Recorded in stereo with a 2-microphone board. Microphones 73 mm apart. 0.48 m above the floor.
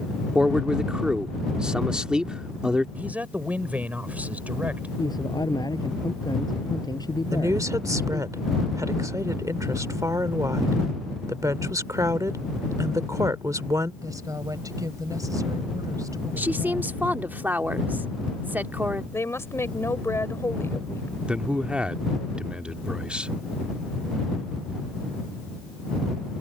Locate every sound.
0.3 s a man speaking: 15° right (ahead or behind)
3.0 s a man speaking: 20° right (ahead or behind)
5.0 s a man speaking: 70° left (ahead or behind)
7.3 s a woman speaking: 50° right (ahead or behind)
14.0 s a woman speaking: 60° right (ahead or behind)
16.4 s a woman speaking: 25° right (ahead or behind)
19.1 s a woman speaking: 40° left (ahead or behind)
21.3 s a man speaking: 15° right (ahead or behind)